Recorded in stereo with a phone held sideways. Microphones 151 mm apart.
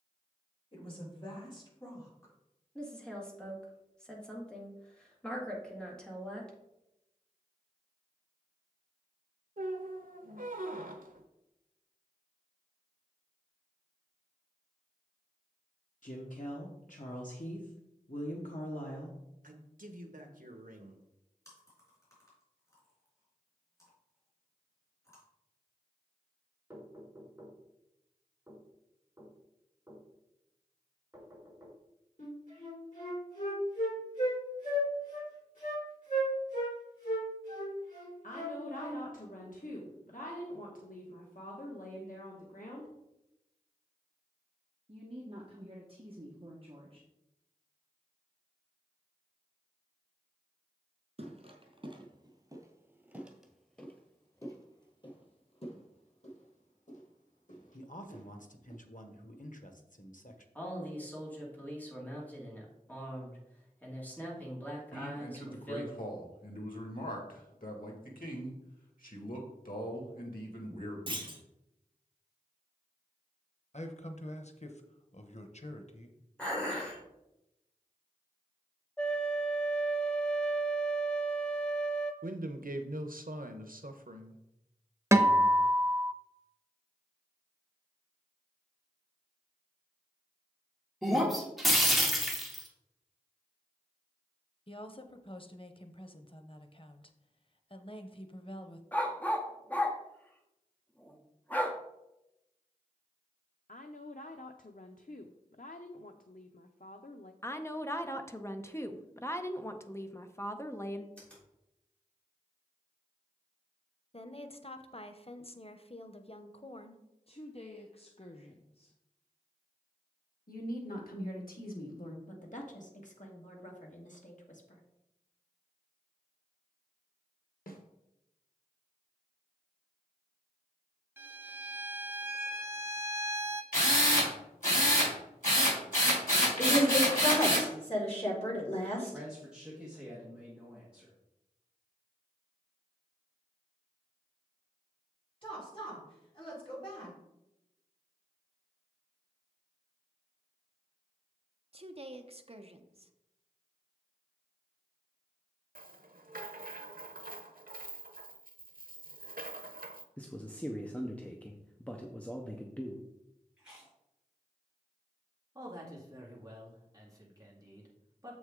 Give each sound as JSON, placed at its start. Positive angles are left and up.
{"t": 0.7, "sound": "a woman speaking", "side_deg": 40, "distance_m": 4.0}
{"t": 2.8, "sound": "a woman speaking", "side_deg": 5, "distance_m": 1.8}
{"t": 9.6, "sound": "a squeak", "side_deg": -70, "distance_m": 0.7}
{"t": 16.0, "sound": "a woman speaking", "side_deg": 65, "distance_m": 1.1}
{"t": 19.4, "sound": "a man speaking", "side_deg": -70, "distance_m": 1.2}
{"t": 21.4, "sound": "chewing", "side_deg": 20, "distance_m": 3.5}
{"t": 26.7, "sound": "knocking", "side_deg": -15, "distance_m": 4.5}
{"t": 32.2, "sound": "a flute", "side_deg": 65, "distance_m": 3.5}
{"t": 38.2, "sound": "a woman speaking", "side_deg": 65, "distance_m": 1.5}
{"t": 44.9, "sound": "a woman speaking", "side_deg": -40, "distance_m": 1.2}
{"t": 51.2, "sound": "footsteps", "side_deg": -45, "distance_m": 1.8}
{"t": 57.7, "sound": "a man speaking", "side_deg": 65, "distance_m": 1.0}
{"t": 60.5, "sound": "a man speaking", "side_deg": 10, "distance_m": 2.5}
{"t": 64.9, "sound": "a man speaking", "side_deg": 75, "distance_m": 2.0}
{"t": 71.1, "sound": "a clunk", "side_deg": -35, "distance_m": 1.4}
{"t": 73.7, "sound": "a man speaking", "side_deg": 50, "distance_m": 0.7}
{"t": 76.4, "sound": "dishes clattering", "side_deg": 5, "distance_m": 4.0}
{"t": 79.0, "sound": "a flute", "side_deg": 5, "distance_m": 0.6}
{"t": 82.2, "sound": "a man speaking", "side_deg": -75, "distance_m": 0.7}
{"t": 85.1, "sound": "a guitar", "side_deg": -20, "distance_m": 0.7}
{"t": 91.0, "sound": "breaking glass", "side_deg": 0, "distance_m": 1.4}
{"t": 94.7, "sound": "a woman speaking", "side_deg": 40, "distance_m": 0.7}
{"t": 98.9, "sound": "a dog barking", "side_deg": 10, "distance_m": 0.8}
{"t": 103.7, "sound": "a woman speaking", "side_deg": 65, "distance_m": 0.5}
{"t": 107.4, "sound": "a woman speaking", "side_deg": 20, "distance_m": 0.6}
{"t": 111.2, "sound": "a finger snap", "side_deg": 5, "distance_m": 3.5}
{"t": 114.1, "sound": "a woman speaking", "side_deg": 45, "distance_m": 0.7}
{"t": 117.3, "sound": "a woman speaking", "side_deg": 45, "distance_m": 0.6}
{"t": 120.5, "sound": "a woman speaking", "side_deg": 85, "distance_m": 1.8}
{"t": 122.3, "sound": "a woman speaking", "side_deg": 60, "distance_m": 1.5}
{"t": 127.7, "sound": "a snare drum", "side_deg": 75, "distance_m": 1.0}
{"t": 131.2, "sound": "a violin", "side_deg": -15, "distance_m": 0.6}
{"t": 133.7, "sound": "a drill", "side_deg": 60, "distance_m": 4.5}
{"t": 136.6, "sound": "a woman speaking", "side_deg": 45, "distance_m": 4.5}
{"t": 139.1, "sound": "a man speaking", "side_deg": -5, "distance_m": 1.5}
{"t": 145.4, "sound": "a woman speaking", "side_deg": 40, "distance_m": 4.5}
{"t": 151.7, "sound": "a woman speaking", "side_deg": -45, "distance_m": 0.7}
{"t": 155.8, "sound": "a rattle", "side_deg": -75, "distance_m": 0.6}
{"t": 160.2, "sound": "a man speaking", "side_deg": 10, "distance_m": 0.7}
{"t": 163.6, "sound": "chewing", "side_deg": -5, "distance_m": 4.5}
{"t": 165.6, "sound": "a man speaking", "side_deg": -25, "distance_m": 2.5}